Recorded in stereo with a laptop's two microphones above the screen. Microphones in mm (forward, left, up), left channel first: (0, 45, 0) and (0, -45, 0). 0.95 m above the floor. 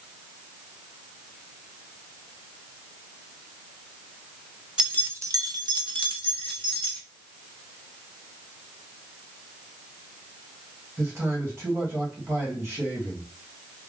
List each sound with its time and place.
4.8 s keys jangling: 10° right (ahead or behind), 0.7 m; by 7.0 s 85° right, 1.4 m
11.0 s a man speaking: 25° right (ahead or behind), 1.4 m